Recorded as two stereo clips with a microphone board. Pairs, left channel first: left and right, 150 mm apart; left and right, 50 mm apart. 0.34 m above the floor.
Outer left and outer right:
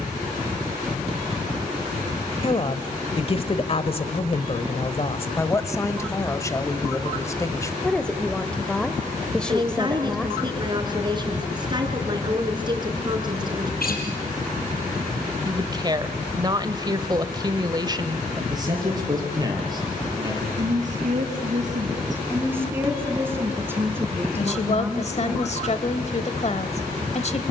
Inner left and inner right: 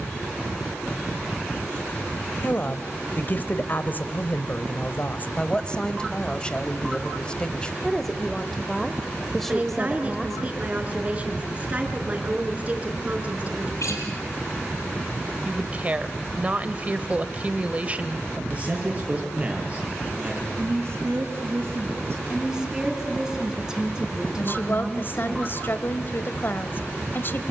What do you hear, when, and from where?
2.4 s a woman speaking: 40° left (ahead or behind), 1.4 m
5.4 s a woman speaking: 20° left (ahead or behind), 1.3 m
7.8 s a woman speaking: 5° left (ahead or behind), 1.1 m
9.5 s a woman speaking: 30° right (ahead or behind), 4 m
13.8 s a guitar: 80° left, 5 m
15.4 s a woman speaking: 25° right (ahead or behind), 1.0 m
18.5 s a man speaking: 25° right (ahead or behind), 7 m
20.6 s a woman speaking: 50° right (ahead or behind), 4 m
22.3 s a woman speaking: 15° right (ahead or behind), 4 m
24.4 s a woman speaking: 45° left (ahead or behind), 1.2 m